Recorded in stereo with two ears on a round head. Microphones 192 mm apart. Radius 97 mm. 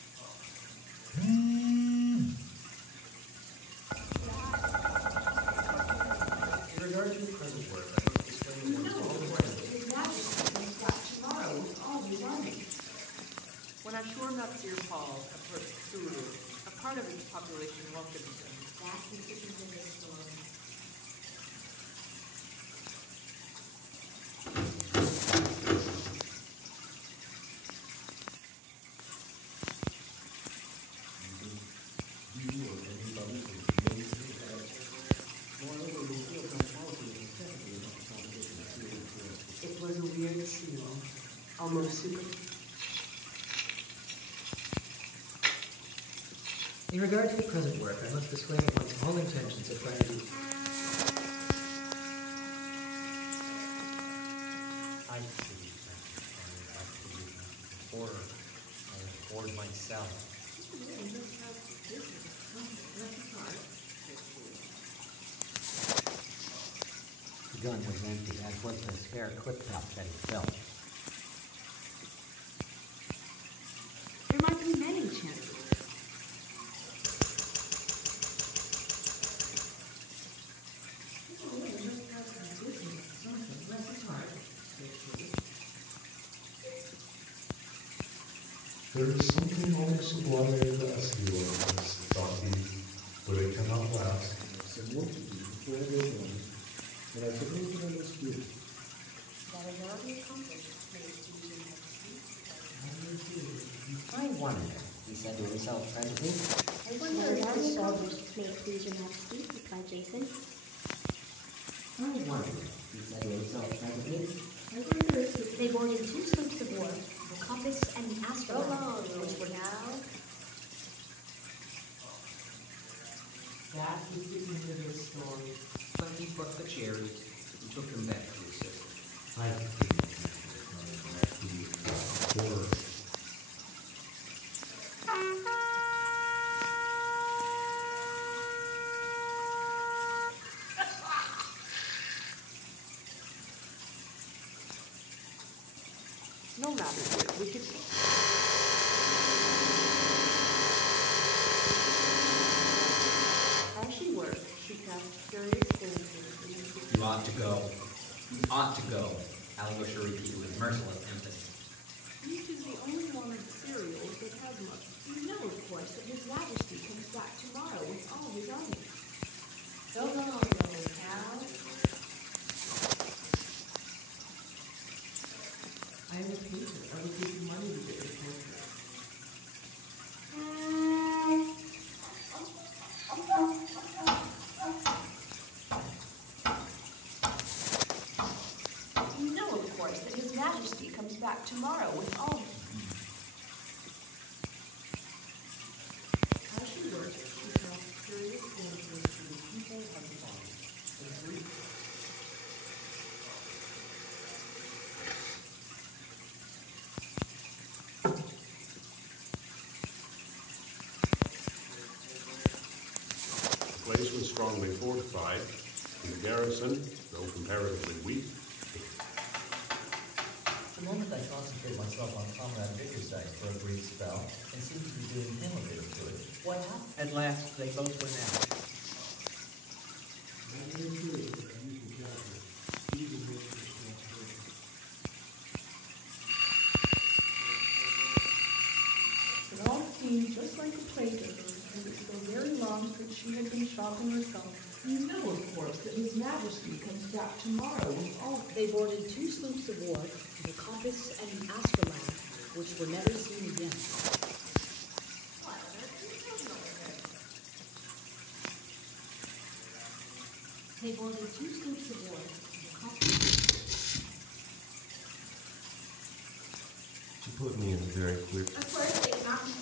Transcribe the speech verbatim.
In regard to your present work, I'd like to explain the more involved question. His Majesty can scrap tomorrow with all his army. When Ashur-natsir falls, approached Cthulhu, a part of its population welcomes him. That's the tipping of their story. You or anybody could make this article. Moreover, you still come out to the necessity of the competition through and through. It was a weird scene. Almost super... In regard to your present work, I must disclaim at once all intentions of trying to do... I pity Francis Cairns. I pity him. The horror. I was bored myself. Mister Wynne just has to be busy about something. Bless his heart, said she. The gun was empty, as was the spare clip pouch at his belt. There might be many chances. Mister Wynne just has to be busy about something. Bless his heart, said she. There is something almost sublime to Essilor, Ducky, but it cannot last. I have some work to do before I go blind, and I suppose that I must do it. That is already accomplished. May it please your Majesty, replied the How may it please your Majesty? I wonder, he said to himself presently, I wonder that is already this accomplished. May it please your Majesty, replied Jason. I wonder, he said to himself presently, I wonder if this... They boarded two sloops of war, the Compass and the Astrolabe, which were now... That is the end of his story. But he plucked the cherries and took them back to his sister. I pity his Majesty. Uh, I pity uh, horror. No matter, dear. We can... As she worked, she cast curious glances into the... You ought to go. You ought to go. Ali Gaucher repeated with merciless emphasis. Wheat is the only one of the cereals that has much... You know, of course, that His Majesty comes back tomorrow with all his army. So long, old cow. I am a painter. I will give you money to get your portrait. You know, of course, that His Majesty comes back tomorrow with all... As she worked, she cast curious glances to the people husband and three... The place was strongly fortified, and the garrison, though comparatively weak... The moment I concentrated myself on Comrade Bickersdyke for a brief spell, and seemed to be doing him a bit of good, what happened? At last, they both went out. Have no fears of them. You can capture. Keep in work responsibility. It all seemed just like a play to her. It was so very long since she had been shopping herself. You know, of course, that His Majesty comes back tomorrow with all... They boarded two sloops of war, the Compass and the Astrolabe, which were never seen again. What on earth are you doing over here? They boarded two sloops of war, the Compass... She put me in a very queer... Of course, they cannot be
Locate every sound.
1.1 s a phone buzzing: 35° left (ahead or behind), 0.6 m
3.9 s tapping: 75° right (ahead or behind), 0.7 m
6.7 s a man speaking: 45° right (ahead or behind), 1.8 m
8.6 s a woman speaking: 45° left (ahead or behind), 3.5 m
13.8 s a woman speaking: 5° right (ahead or behind), 1.2 m
18.8 s a woman speaking: 5° right (ahead or behind), 4.5 m
24.5 s a rattle: 5° left (ahead or behind), 1.4 m
31.2 s a man speaking: 15° right (ahead or behind), 1.6 m
35.6 s a man speaking: 15° right (ahead or behind), 1.0 m
39.6 s a woman speaking: 5° left (ahead or behind), 1.8 m
42.3 s keys jangling: 40° right (ahead or behind), 1.2 m
46.9 s a man speaking: 40° left (ahead or behind), 1.5 m
50.3 s a trumpet: 60° right (ahead or behind), 2 m
55.1 s a man speaking: 15° right (ahead or behind), 1.3 m
60.6 s a man speaking: 10° right (ahead or behind), 5 m
67.5 s a man speaking: 10° left (ahead or behind), 0.9 m
74.3 s a woman speaking: 45° left (ahead or behind), 1.0 m
77.0 s scissors: 65° left (ahead or behind), 2.5 m
81.3 s a man speaking: 55° left (ahead or behind), 4.5 m
86.6 s a cowbell: 45° left (ahead or behind), 1.3 m
88.9 s a man speaking: 25° left (ahead or behind), 3 m
94.5 s a man speaking: 45° right (ahead or behind), 5 m
99.5 s a woman speaking: 10° right (ahead or behind), 1.6 m
102.7 s a man speaking: 40° left (ahead or behind), 3.5 m
104.1 s a man speaking: 20° left (ahead or behind), 1.2 m
107.1 s a woman speaking: 25° right (ahead or behind), 1.0 m
112.0 s a man speaking: 15° right (ahead or behind), 3 m
115.5 s a woman speaking: 10° right (ahead or behind), 1.6 m
118.5 s a woman speaking: 15° right (ahead or behind), 1.4 m
123.7 s a woman speaking: 30° left (ahead or behind), 3 m
126.0 s a man speaking: 20° right (ahead or behind), 3.5 m
129.4 s a man speaking: 50° left (ahead or behind), 4.5 m
131.8 s a gunshot: 60° left (ahead or behind), 3 m
135.1 s a trumpet: 5° left (ahead or behind), 0.7 m
140.4 s a cough: 15° left (ahead or behind), 1.1 m
146.6 s a woman speaking: 5° right (ahead or behind), 0.9 m
147.9 s a drill: 55° left (ahead or behind), 2 m
153.7 s a woman speaking: 10° right (ahead or behind), 1.2 m
156.9 s a man speaking: 5° left (ahead or behind), 4 m
162.2 s a woman speaking: 30° left (ahead or behind), 0.9 m
165.1 s a woman speaking: 25° left (ahead or behind), 1.0 m
169.9 s a woman speaking: 30° right (ahead or behind), 2 m
176.1 s a woman speaking: 50° left (ahead or behind), 2 m
180.3 s a shout: 25° right (ahead or behind), 1.8 m
184.1 s tapping: 65° right (ahead or behind), 1.3 m
189.1 s a woman speaking: 50° right (ahead or behind), 1.5 m
192.5 s breathing: 20° right (ahead or behind), 1.6 m
196.5 s a woman speaking: 55° left (ahead or behind), 3.5 m
199.2 s a man speaking: 25° right (ahead or behind), 1.8 m
201.4 s a buzzer: 10° left (ahead or behind), 1.5 m
208.0 s knocking: 40° right (ahead or behind), 0.8 m
213.8 s a man speaking: 20° right (ahead or behind), 1.1 m
219.0 s typing on a keyboard: 5° right (ahead or behind), 2.0 m
220.8 s a man speaking: 35° right (ahead or behind), 2.5 m
227.0 s a man speaking: 10° right (ahead or behind), 0.9 m
230.4 s a man speaking: 35° right (ahead or behind), 4.5 m
236.3 s a phone ringing: 55° left (ahead or behind), 1.5 m
239.5 s a woman speaking: 40° right (ahead or behind), 1.5 m
244.8 s a woman speaking: 50° right (ahead or behind), 3.5 m
248.5 s a woman speaking: 10° right (ahead or behind), 1.4 m
255.4 s a woman speaking: 5° left (ahead or behind), 4 m
260.8 s a woman speaking: 10° right (ahead or behind), 3 m
263.0 s scissors: 50° left (ahead or behind), 0.7 m
267.2 s a man speaking: 20° right (ahead or behind), 1.3 m
268.5 s a woman speaking: 35° left (ahead or behind), 4.5 m